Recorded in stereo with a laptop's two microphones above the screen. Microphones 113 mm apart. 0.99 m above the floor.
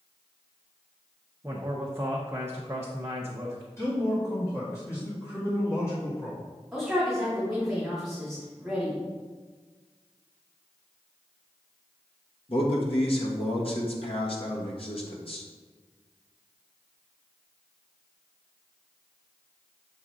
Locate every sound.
1.4 s a man speaking: 25° right (ahead or behind), 0.6 m
3.8 s a man speaking: 25° left (ahead or behind), 1.8 m
6.7 s a man speaking: centre (ahead or behind), 2.5 m
12.5 s a man speaking: 55° left (ahead or behind), 1.3 m